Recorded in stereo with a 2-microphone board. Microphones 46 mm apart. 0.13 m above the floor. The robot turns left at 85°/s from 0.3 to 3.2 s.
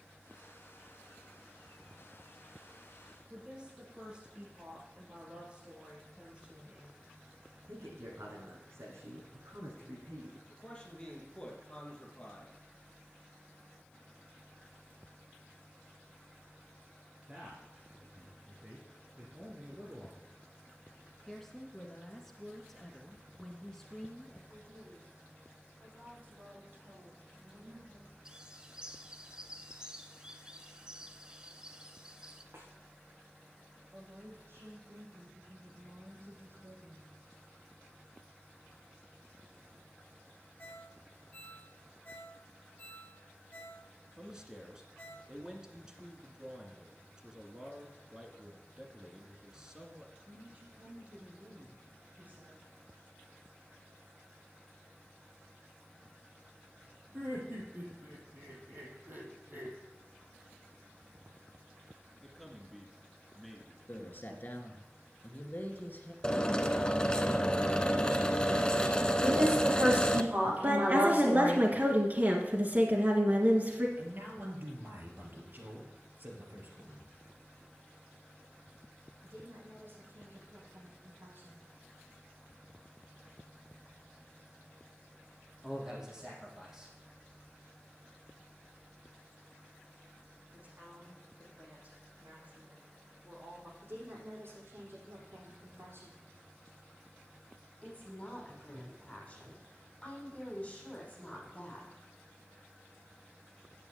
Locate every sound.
3.3 s a woman speaking: 20° right (ahead or behind), 3 m
7.7 s a man speaking: 75° right (ahead or behind), 5 m
10.5 s a man speaking: 20° left (ahead or behind), 3 m
17.3 s a man speaking: 20° right (ahead or behind), 1.8 m
21.3 s a woman speaking: 10° left (ahead or behind), 1.7 m
24.5 s a woman speaking: 55° right (ahead or behind), 6.5 m
28.2 s a bird: 20° right (ahead or behind), 0.9 m
32.5 s a snare drum: 65° right (ahead or behind), 4 m
33.9 s a woman speaking: 55° right (ahead or behind), 6.5 m
40.6 s a ringtone: 35° left (ahead or behind), 1.7 m
44.2 s a man speaking: 15° right (ahead or behind), 1.7 m
50.3 s a woman speaking: 40° right (ahead or behind), 3 m
57.1 s laughter: 45° right (ahead or behind), 3.5 m
62.2 s a man speaking: 5° left (ahead or behind), 1.7 m
63.9 s a man speaking: 45° left (ahead or behind), 1.8 m
66.2 s a drill: 20° left (ahead or behind), 0.7 m
69.2 s a woman speaking: 35° right (ahead or behind), 5.5 m
70.6 s a woman speaking: 40° right (ahead or behind), 1.8 m
74.0 s a man speaking: 45° right (ahead or behind), 3 m
79.2 s a woman speaking: 50° right (ahead or behind), 6 m
85.6 s a man speaking: 10° right (ahead or behind), 5 m
90.5 s a woman speaking: 35° right (ahead or behind), 6.5 m
93.8 s a woman speaking: 60° right (ahead or behind), 6.5 m
97.8 s a woman speaking: 25° left (ahead or behind), 5.5 m